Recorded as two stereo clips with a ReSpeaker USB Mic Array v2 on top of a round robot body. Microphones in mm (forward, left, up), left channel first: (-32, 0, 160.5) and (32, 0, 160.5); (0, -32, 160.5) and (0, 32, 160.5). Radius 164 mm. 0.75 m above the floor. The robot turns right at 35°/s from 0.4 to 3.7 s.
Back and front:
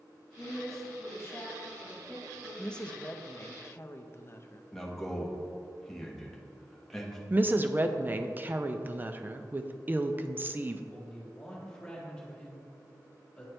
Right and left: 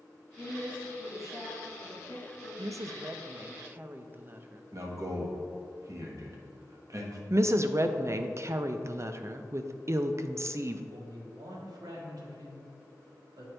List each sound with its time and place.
0.4 s a woman speaking: 155° right, 1.9 m; by 2.5 s 85° right, 1.9 m
2.6 s a woman speaking: 100° left, 0.7 m; by 4.6 s 140° left, 0.7 m
4.7 s a man speaking: 95° left, 1.3 m
7.3 s a woman speaking: 55° left, 0.6 m
10.9 s a man speaking: 100° left, 1.6 m